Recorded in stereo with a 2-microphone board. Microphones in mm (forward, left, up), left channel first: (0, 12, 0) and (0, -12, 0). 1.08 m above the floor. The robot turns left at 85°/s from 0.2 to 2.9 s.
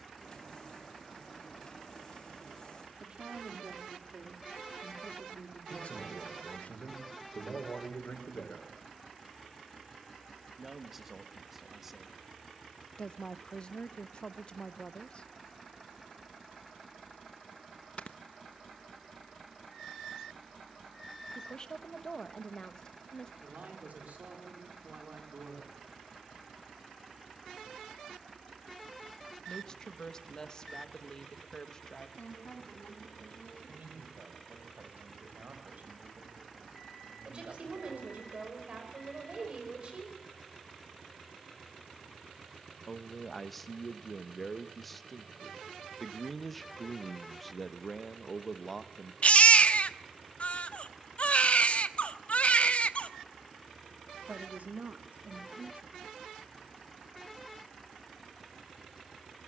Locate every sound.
3.0 s a woman speaking: 45° right (ahead or behind), 1.9 m
5.7 s a man speaking: 65° left (ahead or behind), 5 m
10.6 s a man speaking: 10° right (ahead or behind), 1.2 m
13.0 s a woman speaking: 40° left (ahead or behind), 0.6 m
18.0 s snoring: 55° left (ahead or behind), 1.1 m
21.4 s a woman speaking: 30° left (ahead or behind), 1.2 m
23.4 s a man speaking: 80° right, 4 m
29.5 s a woman speaking: 25° left (ahead or behind), 1.6 m
32.2 s a woman speaking: 80° left, 7.5 m
33.7 s a man speaking: 85° right, 5 m
37.2 s a woman speaking: 45° right (ahead or behind), 6 m
42.9 s a man speaking: centre (ahead or behind), 0.8 m
49.2 s a baby crying: 50° left (ahead or behind), 0.9 m
54.3 s a woman speaking: 85° right, 1.6 m